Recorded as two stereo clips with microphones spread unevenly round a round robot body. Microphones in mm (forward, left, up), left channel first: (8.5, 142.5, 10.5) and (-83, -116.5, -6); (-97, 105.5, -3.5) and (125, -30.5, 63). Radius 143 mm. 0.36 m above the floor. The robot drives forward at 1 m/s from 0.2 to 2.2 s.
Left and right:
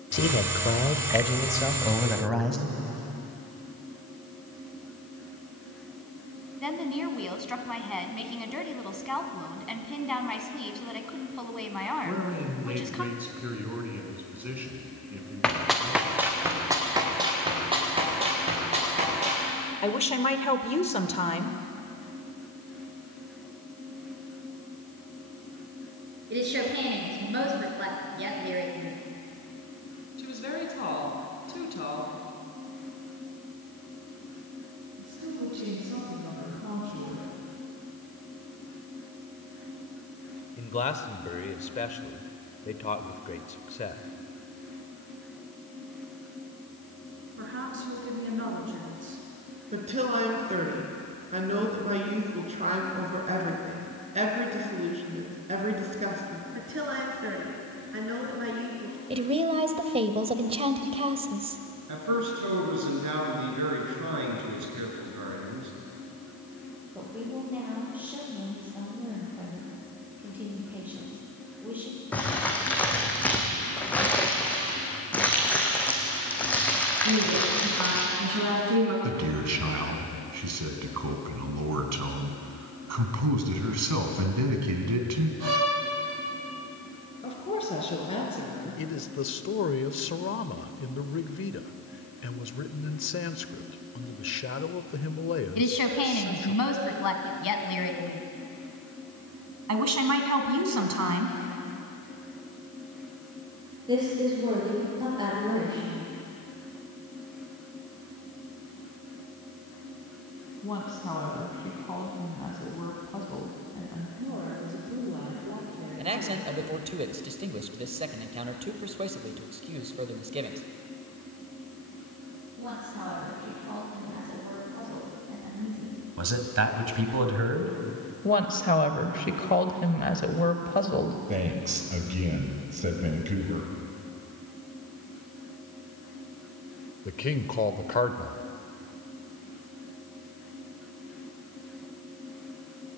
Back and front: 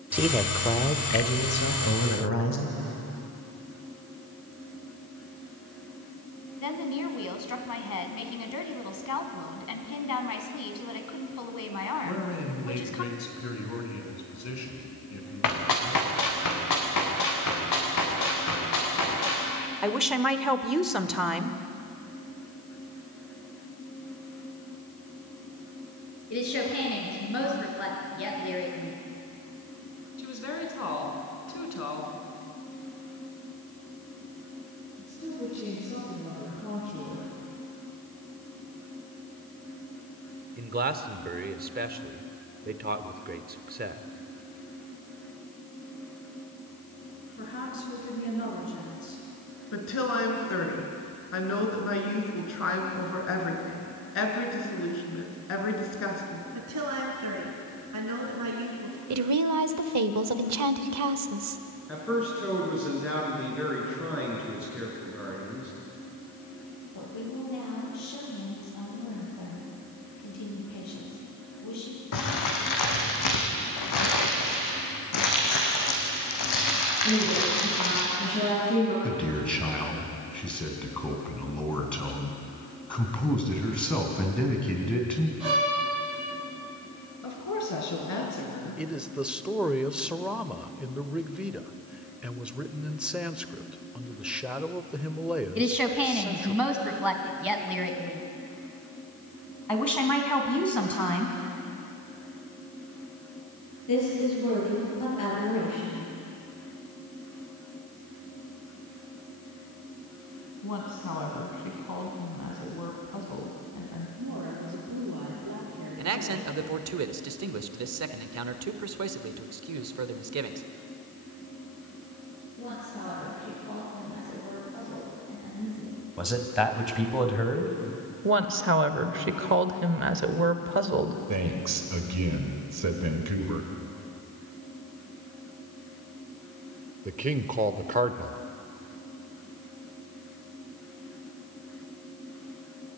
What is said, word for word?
See that cloud edging itself over the horizon? Then the near wheel struck my head, making a dirty little scalp wound, and pinned down my sleeve so that I couldn't pull away my arm, Well, and which is maybe com- gained superiority in its position, making it more powerful. I wish I might help you sometime. It is Chopin in his most reflective yet lyric mood. She was very tall, too tall. It still retains something of her contour. In Glastonbury, especially, they taught with great success. Perhaps you'll give me another chance. But till I am thirty, I know that my youth will triumph over everything, every disillusionment, every disgust. But till I am thirty, I know that my youth will... It realized the fables of enchanted castles. At first, Toad was undoubtedly very kind to his careful guardians. But we will now show him and learn from them, continued Patience, wishing... A dear child, she said to Cope in a lower tone, composed it herself and dedicated it to me. Of course I shall answer her. It is the story of Sarama in the Rig Veda, and was written in Sanskrit under the shadow of the Himalayas. It is Chopin in his most reflective yet lyric mood. I wish I might help you sometime. This is worthy of admiration. Once, however, she called him, as it were, puzzled, and Nora was a blue-eyed blonde-haired... An accent of the fortuitous distinguished this second encounter too persuasively to excuse further misgivings. Once, however, she called him, as it were, puzzled and uneasy. Was it that which people had heard? Once, however, she called him, as it were, puzzled. Thanks again, said Vancouver. The king called the cardinal.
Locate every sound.
0.1 s a man speaking: 70° left, 1.2 m; by 2.8 s 160° left, 2 m
6.6 s a woman speaking: 160° left, 3 m
12.0 s a man speaking: 165° left, 4 m
15.4 s running footsteps: 155° left, 4 m; by 19.5 s 175° right, 9 m
19.8 s a woman speaking: 95° left, 1.2 m
26.3 s a woman speaking: 160° right, 5 m
30.2 s a woman speaking: 125° left, 5 m
35.0 s a woman speaking: 140° right, 6.5 m
40.6 s a man speaking: 20° left, 1.1 m
47.4 s a woman speaking: 155° right, 5 m
49.7 s a woman speaking: 175° right, 4 m
56.5 s a woman speaking: 60° right, 6 m
59.1 s a woman speaking: 45° right, 1.2 m
61.9 s a man speaking: 125° right, 6 m
66.9 s a woman speaking: 165° left, 8 m
72.1 s crumpling: 155° left, 4 m
77.0 s a woman speaking: 150° right, 4.5 m
79.0 s a man speaking: 130° right, 3 m
85.4 s a violin: 120° right, 10 m
87.2 s a woman speaking: 140° left, 6 m
88.8 s a man speaking: 70° left, 1.2 m
95.5 s a woman speaking: 60° left, 3 m
99.7 s a woman speaking: 130° right, 3 m
103.9 s a woman speaking: 175° left, 8.5 m
110.6 s a woman speaking: 145° left, 2.5 m
114.2 s a woman speaking: 70° right, 7 m
116.0 s a man speaking: 50° right, 1.1 m
122.6 s a woman speaking: 145° right, 7.5 m
126.2 s a man speaking: 130° right, 2 m
128.2 s a woman speaking: 15° left, 1.3 m
131.3 s a man speaking: 55° right, 2 m
137.1 s a man speaking: 30° left, 1.0 m